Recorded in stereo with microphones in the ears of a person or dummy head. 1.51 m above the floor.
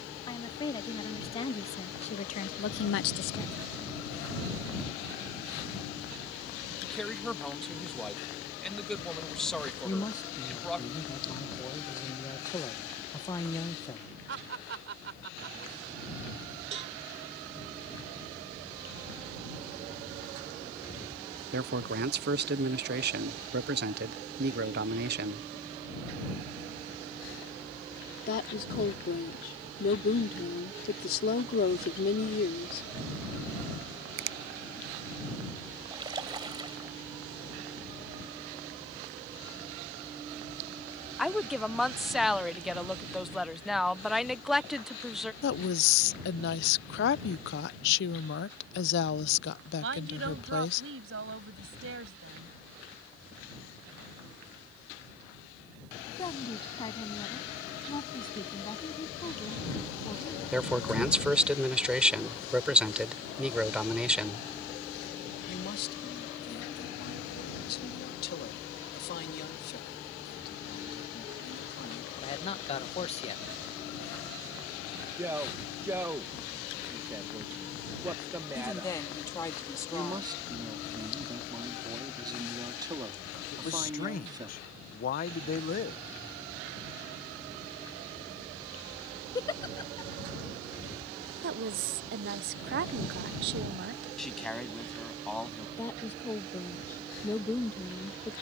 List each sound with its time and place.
0.3 s a woman speaking: 25° left (ahead or behind); by 3.6 s 15° left (ahead or behind)
6.8 s a man speaking: 5° left (ahead or behind)
9.8 s a man speaking: 20° left (ahead or behind)
14.3 s laughter: 75° right (ahead or behind)
16.7 s a cowbell: 40° right (ahead or behind)
21.5 s a man speaking: 55° right (ahead or behind)
28.3 s a woman speaking: 55° left (ahead or behind)
34.2 s a finger snap: 70° right (ahead or behind)
35.9 s a splash: 25° right (ahead or behind)
41.2 s a woman speaking: centre (ahead or behind)
45.4 s a woman speaking: 65° left (ahead or behind)
49.8 s a woman speaking: 85° right
56.2 s a woman speaking: 25° left (ahead or behind)
60.5 s a man speaking: 5° right (ahead or behind)
65.5 s a man speaking: 55° left (ahead or behind)
72.2 s a man speaking: 35° left (ahead or behind)
75.2 s a man speaking: 10° right (ahead or behind)
78.5 s a woman speaking: 20° left (ahead or behind)
79.9 s a man speaking: 20° right (ahead or behind)
83.5 s a man speaking: 50° left (ahead or behind)
89.3 s a giggle: 25° left (ahead or behind)
91.4 s a woman speaking: 65° right (ahead or behind)
94.2 s a man speaking: centre (ahead or behind)
95.8 s a woman speaking: 10° left (ahead or behind)